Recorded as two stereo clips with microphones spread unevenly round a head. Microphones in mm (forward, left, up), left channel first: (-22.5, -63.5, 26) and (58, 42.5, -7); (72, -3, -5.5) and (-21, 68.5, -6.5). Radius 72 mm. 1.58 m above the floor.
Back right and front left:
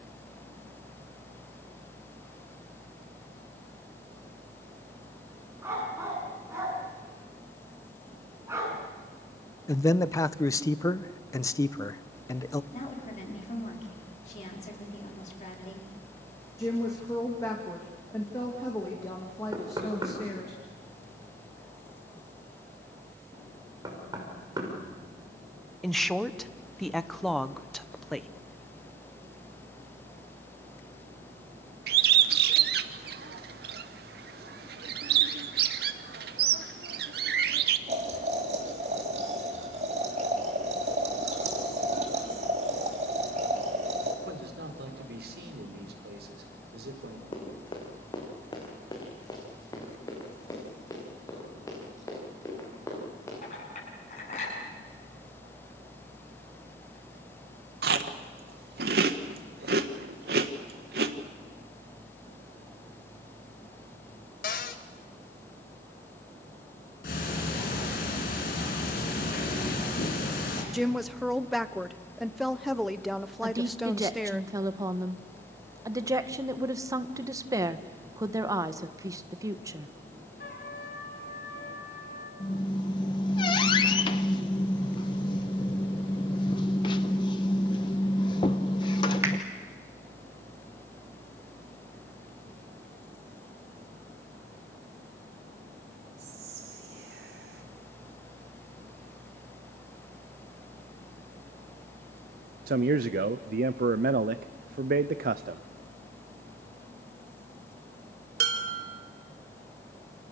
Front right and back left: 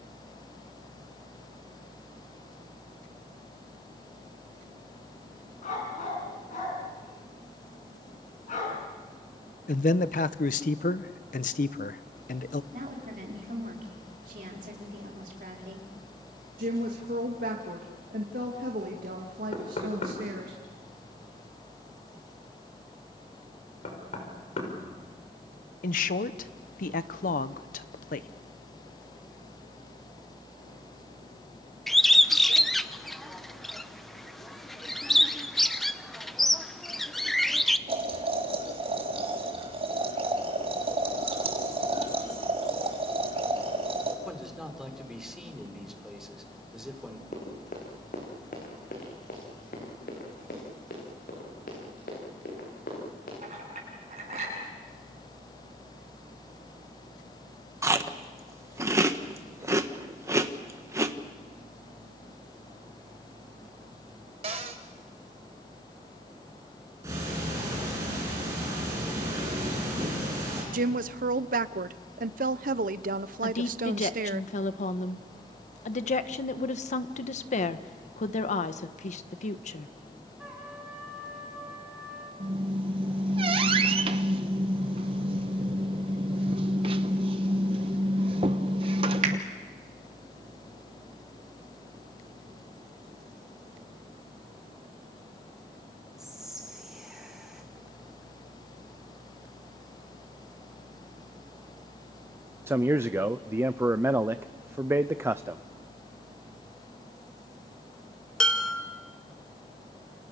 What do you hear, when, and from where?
5.6 s a dog barking: 20° right, 8.5 m
9.7 s a man speaking: 65° right, 0.8 m
12.7 s a woman speaking: 175° right, 4.5 m
16.6 s a woman speaking: 160° left, 2.5 m
19.5 s knocking: 10° right, 6 m
25.8 s a woman speaking: 35° right, 1.2 m
31.9 s a bird: 50° left, 1.1 m
37.9 s boiling: 105° left, 5.5 m
44.2 s a man speaking: 55° left, 4.5 m
47.3 s running footsteps: 80° right, 6.5 m; by 53.3 s 60° right, 12.5 m
53.4 s a clink: 170° right, 9 m
57.8 s chewing: 75° left, 1.5 m
64.4 s a cupboard door: 165° right, 1.6 m
67.0 s ticking: 145° right, 6.5 m
70.7 s a woman speaking: 140° left, 0.9 m
73.4 s a woman speaking: 15° right, 1.4 m
80.4 s a trumpet: 135° right, 5.5 m
82.4 s a squeak: 170° right, 0.8 m
89.2 s a finger snap: 130° left, 3 m
96.2 s whispering: 55° left, 1.3 m
102.7 s a man speaking: 70° left, 0.6 m
108.4 s dishes clattering: 45° left, 3.5 m